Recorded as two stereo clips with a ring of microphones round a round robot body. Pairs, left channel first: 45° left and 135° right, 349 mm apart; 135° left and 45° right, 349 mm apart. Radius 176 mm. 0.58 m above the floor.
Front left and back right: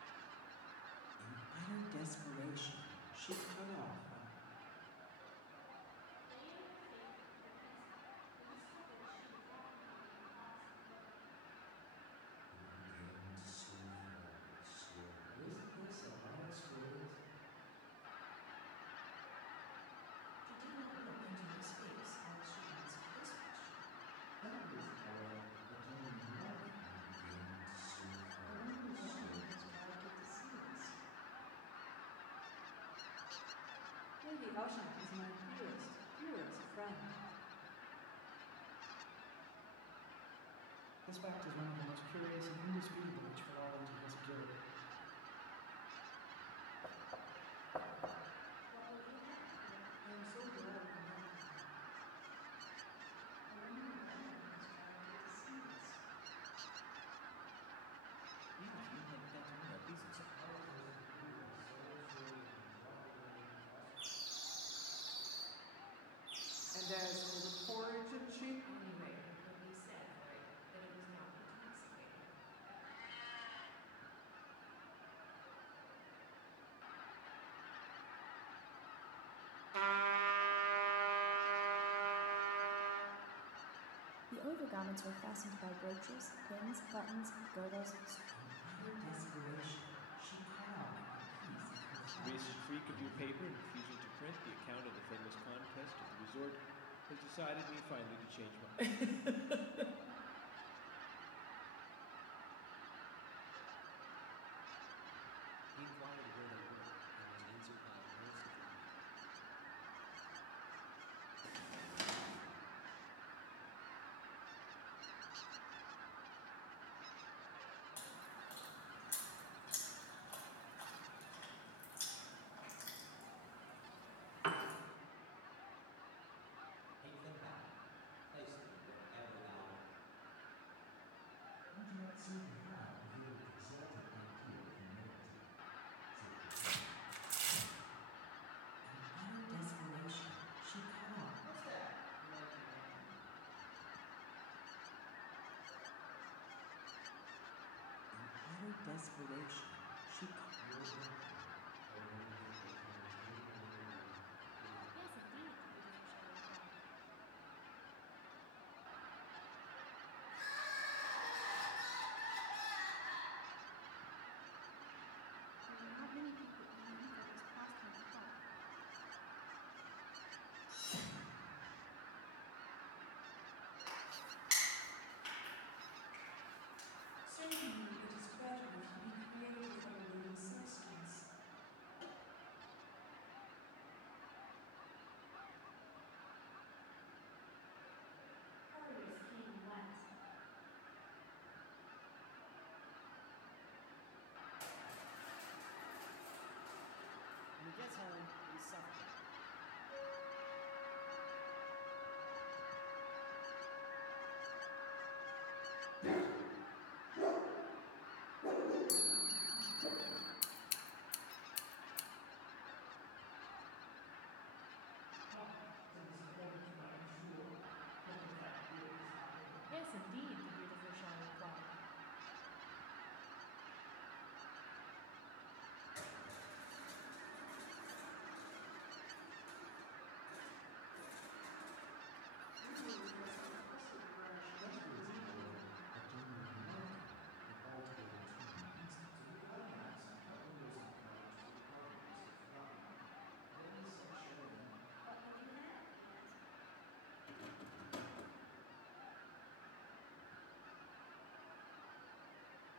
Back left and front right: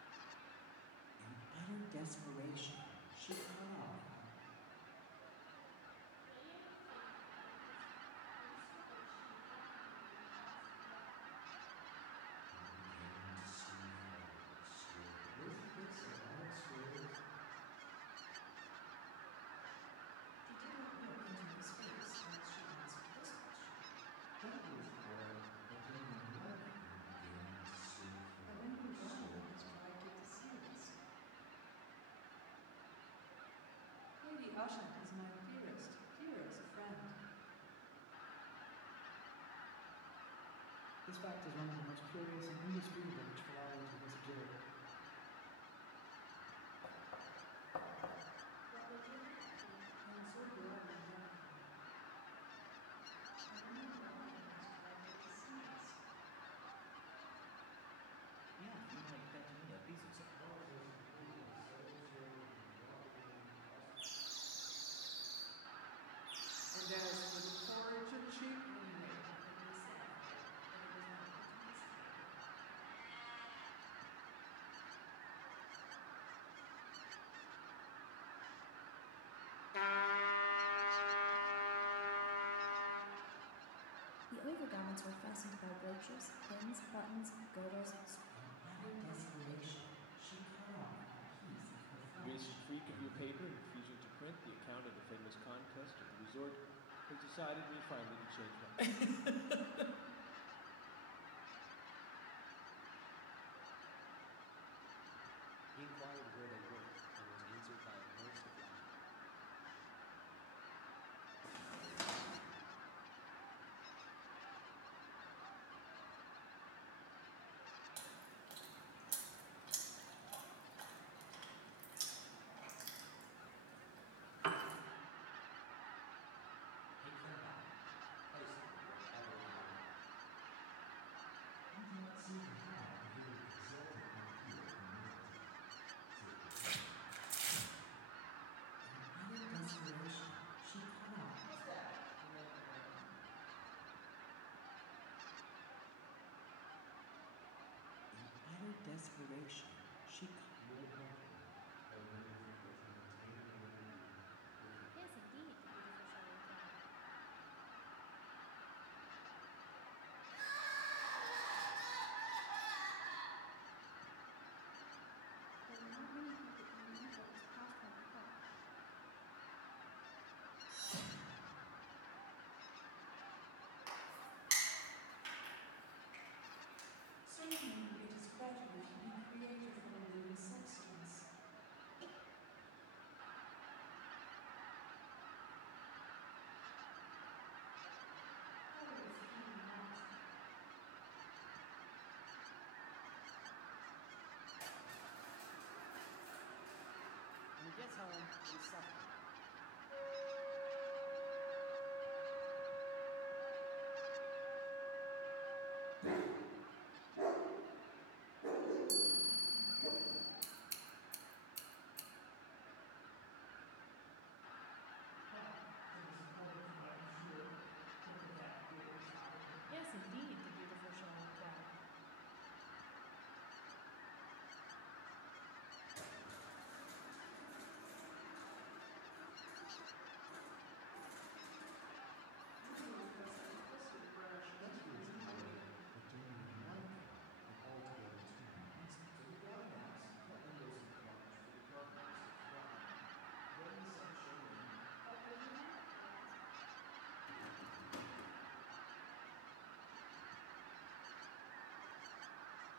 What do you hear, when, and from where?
1.2 s a woman speaking: 5° left, 1.2 m; by 4.3 s 150° left, 1.5 m
3.3 s cutlery clinking: 160° left, 1.3 m
6.3 s a woman speaking: 110° right, 4.5 m
12.5 s a man speaking: 10° right, 2.5 m
15.3 s a man speaking: 160° right, 1.5 m
20.5 s a woman speaking: 75° right, 2.5 m
24.4 s a man speaking: 70° right, 4.5 m
26.8 s a man speaking: 160° right, 1.6 m
28.5 s a woman speaking: 85° right, 2.5 m
34.2 s a woman speaking: 35° right, 1.5 m
41.1 s a man speaking: 160° right, 1.1 m
46.8 s knocking: 130° left, 0.6 m
48.7 s a woman speaking: 10° left, 1.9 m
50.0 s a woman speaking: 45° right, 2.5 m
53.5 s a woman speaking: 15° right, 3.5 m
58.6 s a man speaking: 35° left, 0.9 m
60.3 s a man speaking: 105° right, 2.5 m
64.0 s a bird: 85° right, 2 m
66.7 s a woman speaking: 55° right, 1.1 m
68.7 s a woman speaking: 70° right, 3 m
72.8 s a cat meowing: 45° left, 1.1 m
79.7 s a trumpet: 165° right, 0.7 m
84.3 s a woman speaking: 155° left, 0.6 m
88.3 s a woman speaking: 110° right, 4 m
92.2 s a man speaking: 75° left, 0.6 m
98.8 s a giggle: 140° left, 0.6 m
105.8 s a man speaking: 135° right, 0.8 m
111.4 s a crack: 150° right, 1.0 m
118.0 s chewing: 40° right, 1.8 m
124.4 s a piano: 90° right, 0.9 m
127.0 s a man speaking: 75° right, 3 m
131.7 s a man speaking: 15° left, 3 m
136.5 s tearing paper: 100° right, 0.5 m
138.8 s a woman speaking: 140° right, 2.5 m
141.4 s a man speaking: 60° right, 4.5 m
148.1 s a woman speaking: 115° left, 0.6 m
150.6 s a man speaking: 70° right, 3.5 m
154.9 s a woman speaking: 100° right, 0.8 m
160.3 s crying: 20° right, 2 m
165.7 s a woman speaking: 165° right, 0.8 m
170.7 s a thud: 25° right, 1.9 m
173.9 s a crack: 45° right, 4.5 m
177.3 s a woman speaking: straight ahead, 3.5 m
182.0 s a snare drum: 20° left, 2.5 m
188.7 s a woman speaking: 45° right, 4 m
194.6 s keys jangling: 105° right, 3 m
197.6 s a man speaking: 140° right, 0.6 m
199.9 s a flute: 140° right, 2.5 m
206.0 s a dog barking: 20° right, 2.5 m
208.9 s a chime: 35° left, 1.5 m
210.4 s scissors: 35° left, 0.6 m
215.3 s a woman speaking: 95° right, 4 m
219.7 s a woman speaking: 55° right, 1.0 m
225.9 s keys jangling: 20° left, 3 m
232.6 s a woman speaking: 90° right, 3.5 m
234.6 s a man speaking: 85° right, 1.1 m
239.1 s a man speaking: 105° right, 1.8 m
245.0 s a woman speaking: 15° left, 2.5 m
247.3 s a rattle: 115° left, 0.8 m